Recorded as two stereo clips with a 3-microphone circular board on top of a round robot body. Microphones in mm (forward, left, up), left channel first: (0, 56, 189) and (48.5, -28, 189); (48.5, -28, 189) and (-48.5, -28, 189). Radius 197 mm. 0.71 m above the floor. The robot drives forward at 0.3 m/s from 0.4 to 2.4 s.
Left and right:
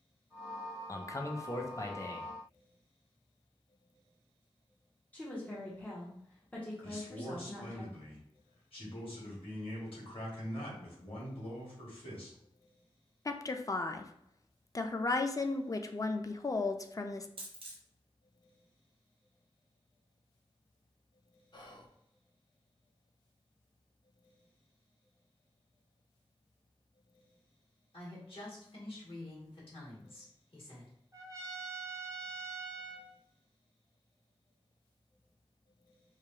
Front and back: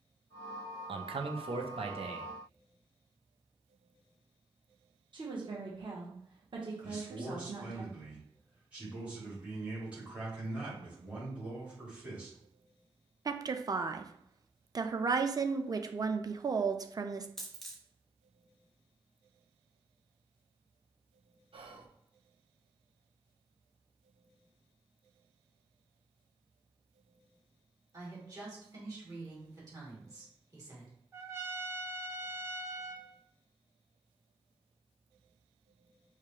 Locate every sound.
0.9 s a man speaking: 175° left, 0.6 m
5.1 s a woman speaking: 170° right, 1.2 m
6.8 s a man speaking: 105° left, 2 m
13.2 s a woman speaking: 155° left, 0.5 m
17.4 s a dropped coin: 90° right, 0.8 m
21.5 s whispering: 160° left, 1.0 m
27.9 s a woman speaking: 130° left, 2 m
31.1 s a trumpet: 115° right, 0.8 m